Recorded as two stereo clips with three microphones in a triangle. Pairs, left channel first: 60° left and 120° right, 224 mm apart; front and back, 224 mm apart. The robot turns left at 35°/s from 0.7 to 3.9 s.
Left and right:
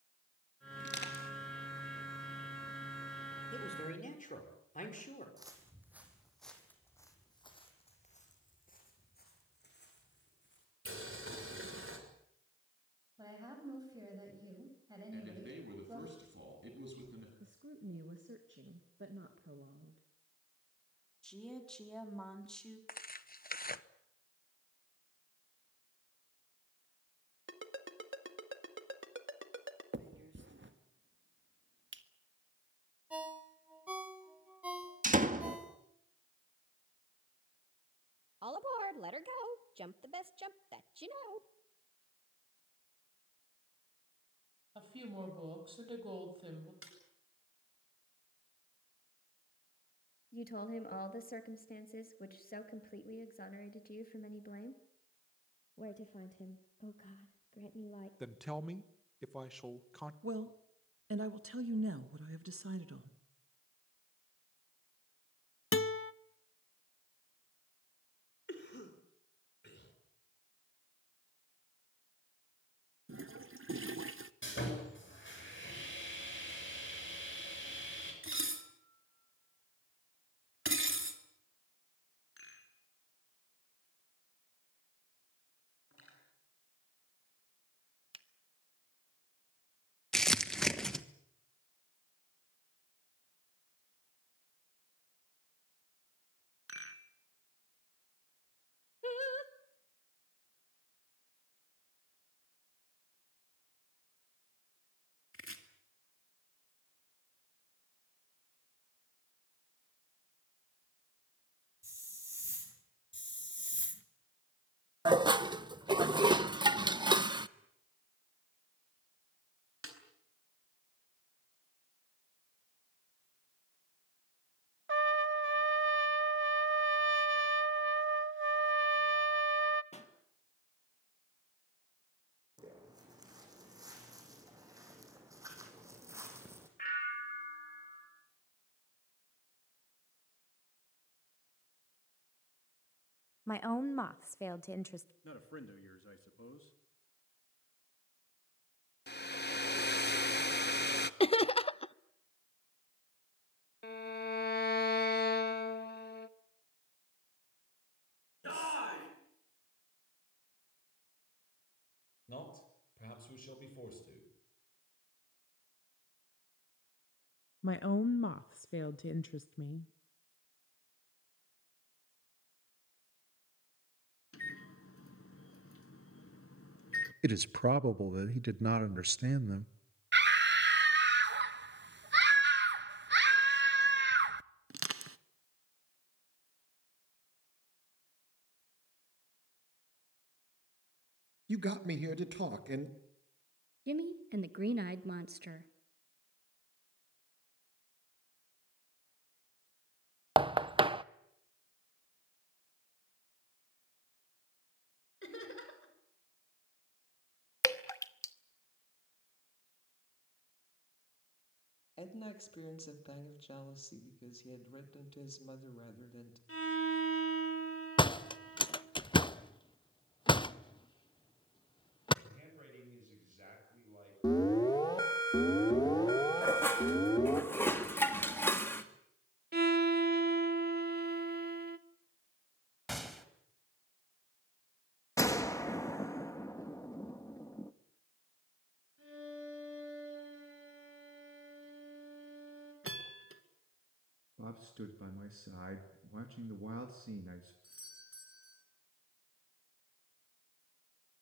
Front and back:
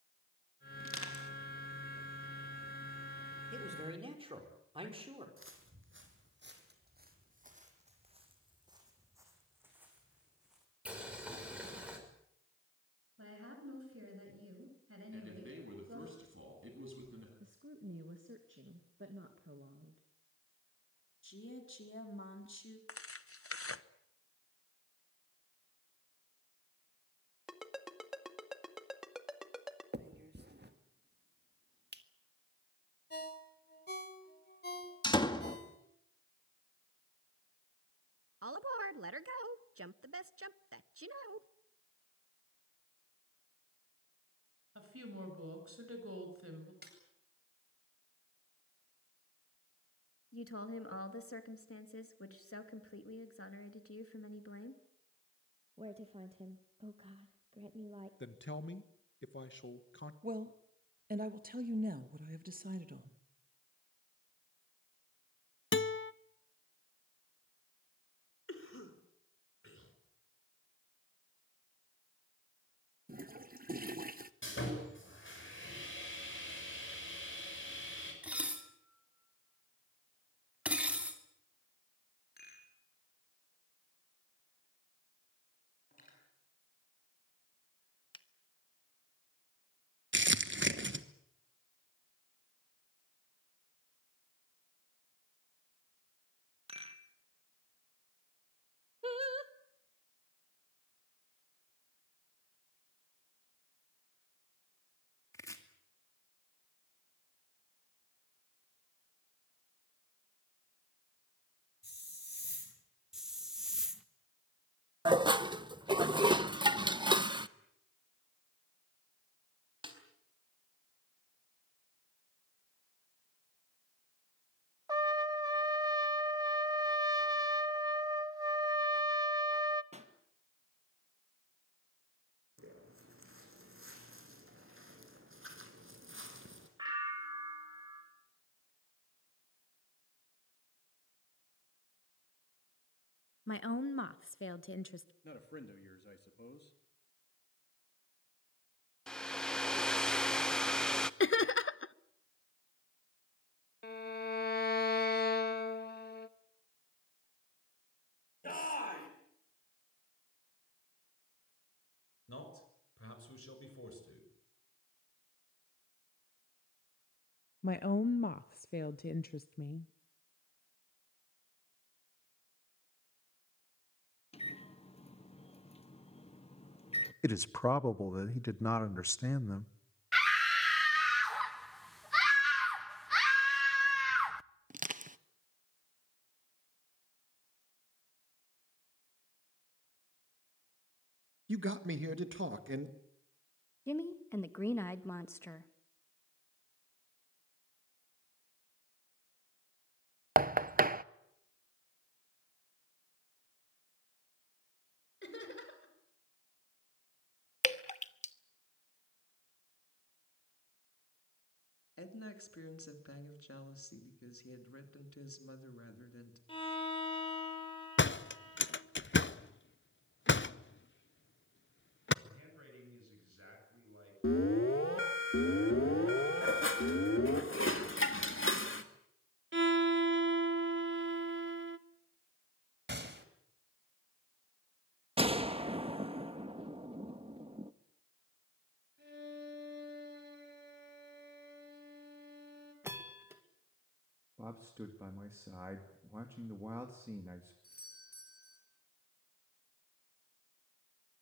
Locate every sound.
0.8 s crushing: 25° left, 3.5 m; by 1.3 s 10° left, 3.5 m
3.5 s a man speaking: 130° left, 5.5 m; by 5.3 s 115° left, 5.5 m
5.4 s footsteps: 170° left, 4.5 m; by 10.7 s 90° left, 7 m
10.8 s boiling: 95° right, 6.5 m
13.2 s a woman speaking: 165° left, 10 m
15.1 s a man speaking: 155° right, 10 m
17.4 s a woman speaking: 150° right, 2.5 m
21.2 s a woman speaking: 25° right, 4.5 m
22.9 s tearing paper: 10° left, 1.0 m
27.5 s a ringtone: 90° right, 1.9 m
29.9 s a finger snap: 145° right, 1.6 m
33.1 s a ringtone: 35° right, 3 m
35.0 s a door slam: 70° right, 1.7 m
38.4 s a woman speaking: 175° left, 0.8 m
44.8 s a woman speaking: 175° left, 7 m
46.8 s a snare drum: 135° right, 8.5 m
50.3 s a woman speaking: 10° left, 2.5 m
55.8 s a woman speaking: 115° left, 1.9 m
58.2 s a man speaking: 30° right, 1.6 m
60.2 s a woman speaking: 130° right, 1.9 m
65.7 s a guitar: 35° left, 1.0 m
68.5 s a cough: 20° left, 4.5 m
73.1 s a toilet flushing: 135° right, 0.9 m
74.4 s sawing: 30° left, 7.5 m
78.2 s dishes clattering: 95° right, 2.5 m
82.4 s a rattle: 45° left, 5 m
85.9 s cutlery clinking: 50° left, 9 m
88.1 s a finger snap: 60° right, 1.0 m
90.1 s crumpling: 150° left, 1.2 m
96.7 s a rattle: 115° right, 1.8 m
99.0 s singing: 115° left, 1.0 m
105.3 s chopping: 75° left, 2.5 m
111.8 s a hiss: 45° right, 9.5 m
113.1 s a hiss: 90° left, 1.5 m
115.0 s dishes clattering: 150° right, 0.6 m
119.8 s a snare drum: 115° right, 4.5 m
124.9 s a trumpet: 110° right, 0.7 m
129.9 s a pop: 120° left, 1.6 m
132.6 s footsteps: 170° left, 6 m; by 136.7 s 160° left, 4 m
136.8 s a bell: 110° left, 7.5 m
143.5 s a woman speaking: 20° right, 1.2 m
145.2 s a man speaking: 45° left, 2.5 m
149.1 s a hair dryer: 85° left, 0.9 m
151.2 s laughter: 5° right, 0.5 m
153.8 s a violin: 30° left, 1.2 m
158.4 s a shout: 50° left, 8 m
162.3 s a man speaking: 10° left, 6 m
167.6 s a woman speaking: 45° left, 0.6 m
174.3 s a microwave: 65° left, 0.9 m
177.2 s a man speaking: 75° right, 0.7 m
180.1 s a scream: 90° right, 0.6 m
184.7 s crushing: 130° right, 0.7 m
191.5 s a man speaking: 155° right, 1.8 m
193.9 s a woman speaking: 80° right, 1.4 m
200.4 s knocking: 170° right, 0.5 m
205.2 s laughter: 35° left, 6 m
207.6 s dripping: 5° right, 1.0 m
212.0 s a woman speaking: 5° right, 3 m
216.5 s a violin: 65° left, 6.5 m
218.0 s a door slam: 5° right, 0.6 m
222.2 s a man speaking: 175° right, 9 m
224.2 s an alarm: 10° right, 2.5 m
226.4 s dishes clattering: 20° right, 2 m
229.5 s a violin: 160° right, 1.0 m
232.9 s a gunshot: 150° left, 2.5 m
235.2 s a gunshot: 130° left, 1.0 m
239.0 s a violin: 140° right, 7 m
242.8 s a bell: 100° right, 2 m
244.4 s a man speaking: 100° right, 2.5 m
247.6 s a doorbell: 45° left, 10 m